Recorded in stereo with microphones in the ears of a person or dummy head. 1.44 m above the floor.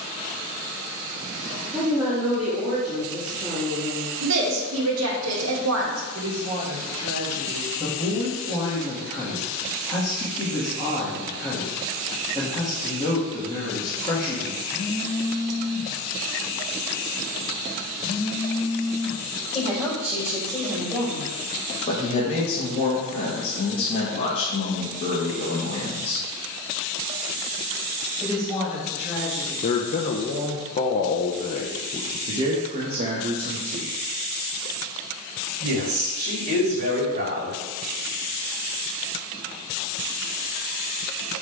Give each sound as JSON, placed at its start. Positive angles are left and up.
{"t": 1.7, "sound": "a woman speaking", "side_deg": -5, "distance_m": 2.5}
{"t": 4.2, "sound": "a woman speaking", "side_deg": -85, "distance_m": 1.9}
{"t": 6.1, "sound": "a woman speaking", "side_deg": -30, "distance_m": 3.0}
{"t": 7.8, "sound": "a man speaking", "side_deg": 20, "distance_m": 2.0}
{"t": 14.7, "sound": "a phone buzzing", "side_deg": 40, "distance_m": 2.0}
{"t": 19.5, "sound": "a woman speaking", "side_deg": -5, "distance_m": 3.0}
{"t": 21.9, "sound": "a man speaking", "side_deg": 35, "distance_m": 1.8}
{"t": 28.2, "sound": "a woman speaking", "side_deg": 0, "distance_m": 2.5}
{"t": 29.6, "sound": "a man speaking", "side_deg": 30, "distance_m": 0.7}
{"t": 32.3, "sound": "a man speaking", "side_deg": -40, "distance_m": 1.1}
{"t": 35.6, "sound": "a man speaking", "side_deg": -50, "distance_m": 3.5}